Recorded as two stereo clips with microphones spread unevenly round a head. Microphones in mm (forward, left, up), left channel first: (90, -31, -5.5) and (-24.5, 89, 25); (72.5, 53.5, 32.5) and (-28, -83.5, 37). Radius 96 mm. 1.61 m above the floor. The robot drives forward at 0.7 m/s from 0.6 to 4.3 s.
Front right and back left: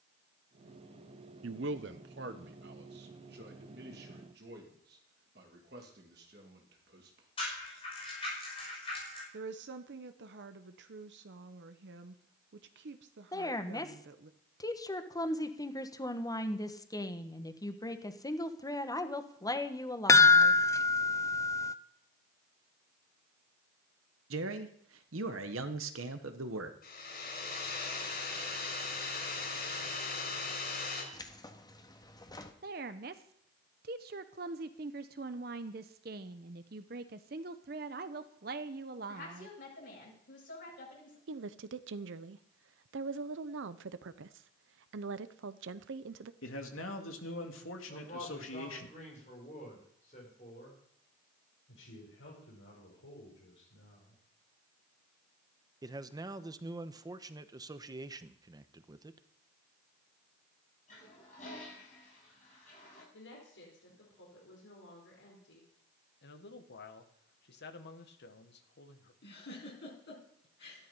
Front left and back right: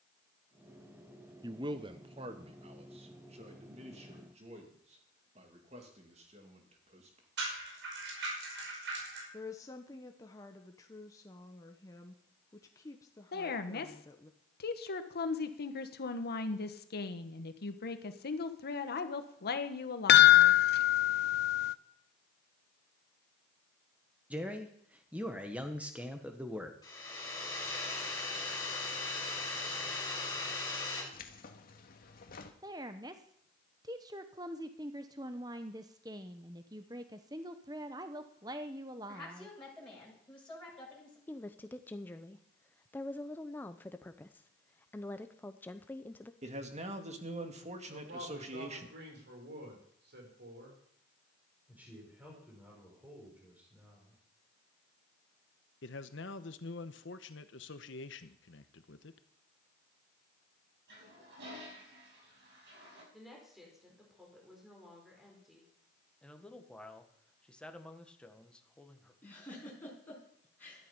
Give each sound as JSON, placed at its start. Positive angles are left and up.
{"t": 1.4, "sound": "a man speaking", "azimuth_deg": 165, "distance_m": 0.5}
{"t": 7.4, "sound": "a rattle", "azimuth_deg": -115, "distance_m": 5.5}
{"t": 9.3, "sound": "a woman speaking", "azimuth_deg": 130, "distance_m": 0.9}
{"t": 13.3, "sound": "a woman speaking", "azimuth_deg": 25, "distance_m": 1.4}
{"t": 20.1, "sound": "a chime", "azimuth_deg": 30, "distance_m": 0.7}
{"t": 24.3, "sound": "a man speaking", "azimuth_deg": 150, "distance_m": 1.4}
{"t": 26.8, "sound": "a hair dryer", "azimuth_deg": -15, "distance_m": 6.5}
{"t": 31.1, "sound": "keys jangling", "azimuth_deg": 25, "distance_m": 1.4}
{"t": 32.6, "sound": "a woman speaking", "azimuth_deg": 165, "distance_m": 0.7}
{"t": 39.1, "sound": "a woman speaking", "azimuth_deg": -30, "distance_m": 8.0}
{"t": 41.3, "sound": "a woman speaking", "azimuth_deg": 135, "distance_m": 0.7}
{"t": 46.4, "sound": "a man speaking", "azimuth_deg": -75, "distance_m": 2.0}
{"t": 47.9, "sound": "a man speaking", "azimuth_deg": -105, "distance_m": 6.0}
{"t": 51.7, "sound": "a man speaking", "azimuth_deg": -45, "distance_m": 6.0}
{"t": 55.8, "sound": "a man speaking", "azimuth_deg": 75, "distance_m": 0.9}
{"t": 60.9, "sound": "a toilet flushing", "azimuth_deg": -105, "distance_m": 7.0}
{"t": 63.1, "sound": "a woman speaking", "azimuth_deg": -35, "distance_m": 4.5}
{"t": 66.2, "sound": "a man speaking", "azimuth_deg": -30, "distance_m": 1.7}
{"t": 69.2, "sound": "a giggle", "azimuth_deg": -25, "distance_m": 4.5}